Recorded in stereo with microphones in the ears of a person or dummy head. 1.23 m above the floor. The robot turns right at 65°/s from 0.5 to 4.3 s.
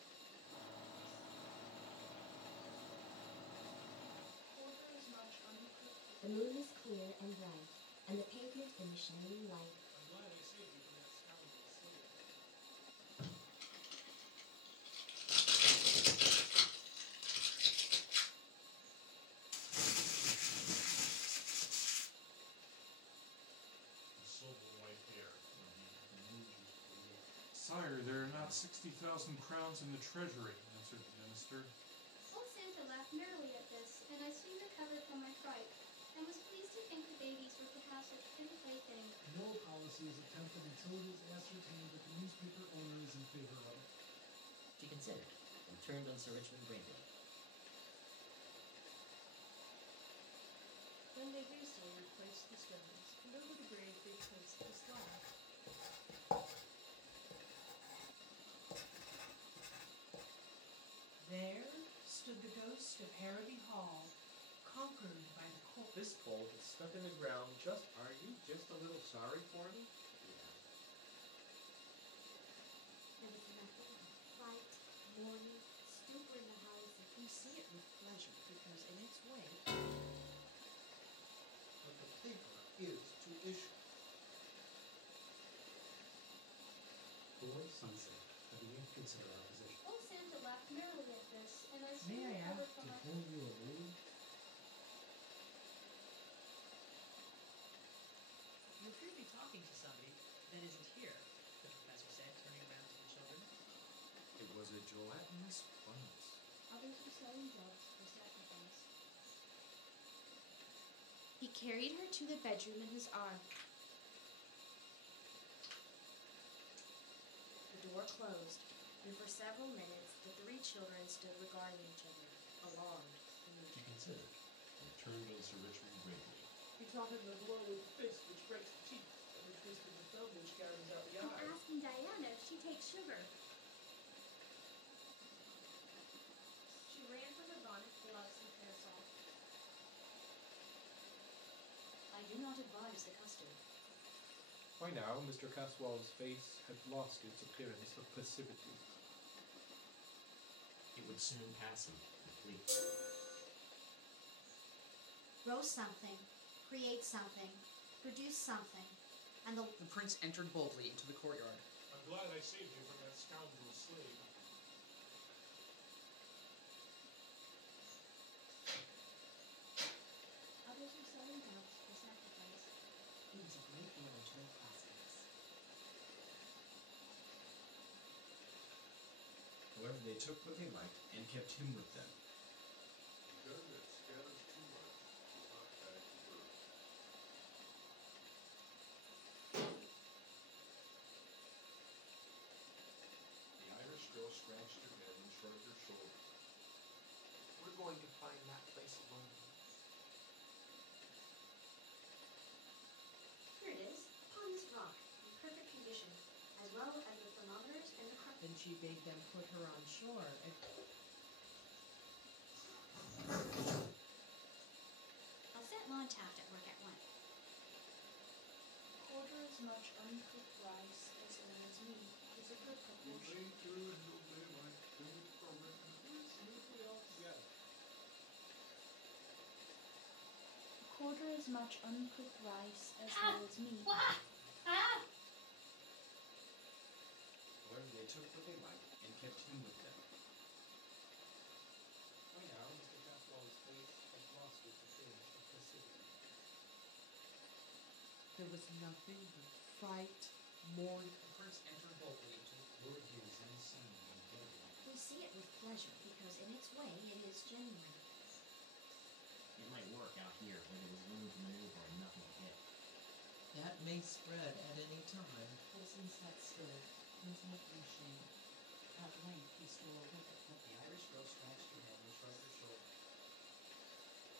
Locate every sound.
4.4 s a woman speaking: 25° right (ahead or behind), 1.3 m
6.2 s a woman speaking: 30° left (ahead or behind), 1.2 m
9.9 s a man speaking: 55° right (ahead or behind), 0.9 m
13.2 s tape being pulled: 40° left (ahead or behind), 1.1 m
19.5 s crumpling: 70° left (ahead or behind), 0.6 m
24.2 s a man speaking: 20° right (ahead or behind), 1.1 m
27.5 s a man speaking: 80° right, 1.2 m
32.3 s a woman speaking: 60° right (ahead or behind), 1.4 m
39.2 s a man speaking: 60° right (ahead or behind), 1.5 m
44.8 s a man speaking: 50° right (ahead or behind), 0.8 m
51.1 s a woman speaking: 40° right (ahead or behind), 0.6 m
54.2 s writing: 45° left (ahead or behind), 0.6 m
61.2 s a woman speaking: 55° right (ahead or behind), 1.2 m
66.0 s a man speaking: 55° right (ahead or behind), 1.0 m
67.9 s a man speaking: 15° right (ahead or behind), 1.3 m
73.2 s a woman speaking: 75° left (ahead or behind), 0.6 m
77.2 s a woman speaking: 45° right (ahead or behind), 0.7 m
79.7 s a piano: 30° left (ahead or behind), 1.2 m
81.8 s a man speaking: 75° right (ahead or behind), 1.2 m
87.4 s a man speaking: 60° right (ahead or behind), 0.9 m
89.8 s a woman speaking: 15° left (ahead or behind), 1.2 m
92.0 s a man speaking: 35° right (ahead or behind), 1.6 m
98.8 s a man speaking: 50° right (ahead or behind), 0.6 m
104.4 s a man speaking: 60° left (ahead or behind), 0.7 m
106.7 s a woman speaking: 80° right, 1.1 m
111.4 s a woman speaking: 35° left (ahead or behind), 0.5 m
113.5 s a pop: 45° right (ahead or behind), 1.1 m
117.7 s a woman speaking: 45° left (ahead or behind), 0.7 m
123.7 s a man speaking: 45° left (ahead or behind), 1.2 m
126.8 s a woman speaking: 45° right (ahead or behind), 1.2 m
131.2 s a woman speaking: 60° left (ahead or behind), 0.6 m
136.9 s a woman speaking: 30° right (ahead or behind), 0.6 m
142.1 s a woman speaking: 20° left (ahead or behind), 0.8 m
144.8 s a man speaking: 10° right (ahead or behind), 0.5 m
150.9 s a man speaking: 50° left (ahead or behind), 1.2 m
152.7 s a chime: 35° right (ahead or behind), 1.5 m
155.4 s a woman speaking: 75° right (ahead or behind), 0.8 m
159.8 s a man speaking: 75° left (ahead or behind), 0.6 m
161.9 s a man speaking: 40° right (ahead or behind), 1.2 m
168.7 s a whoosh: 45° right (ahead or behind), 0.9 m
170.7 s a woman speaking: 75° right (ahead or behind), 1.2 m
173.3 s a woman speaking: 30° right (ahead or behind), 0.9 m
179.8 s a man speaking: 60° right (ahead or behind), 1.5 m
183.3 s a man speaking: 15° right (ahead or behind), 0.9 m
189.5 s dishes clattering: 50° right (ahead or behind), 0.6 m
193.6 s a man speaking: 30° right (ahead or behind), 1.2 m
197.6 s a woman speaking: 5° left (ahead or behind), 1.0 m
203.6 s a woman speaking: 70° right (ahead or behind), 1.1 m
208.4 s a woman speaking: 80° left, 0.7 m
210.6 s a zipper: 20° left (ahead or behind), 0.7 m
215.5 s a woman speaking: 40° left (ahead or behind), 0.7 m
218.9 s a woman speaking: 55° right (ahead or behind), 1.1 m
223.0 s a man speaking: 20° left (ahead or behind), 0.8 m
226.0 s a woman speaking: 5° right (ahead or behind), 0.8 m
230.8 s a woman speaking: 30° left (ahead or behind), 0.5 m
233.1 s a scream: 35° right (ahead or behind), 1.5 m
237.6 s a man speaking: 15° left (ahead or behind), 1.1 m
242.3 s a man speaking: 20° right (ahead or behind), 1.0 m
248.4 s a woman speaking: 40° left (ahead or behind), 0.5 m
251.2 s a man speaking: 30° right (ahead or behind), 1.3 m
252.8 s a man speaking: 50° right (ahead or behind), 1.3 m
254.8 s a woman speaking: 60° right (ahead or behind), 0.8 m
259.6 s a man speaking: 35° right (ahead or behind), 1.6 m
263.5 s a woman speaking: 35° left (ahead or behind), 1.2 m
265.7 s a woman speaking: 35° right (ahead or behind), 1.5 m
270.6 s a man speaking: 60° right (ahead or behind), 1.3 m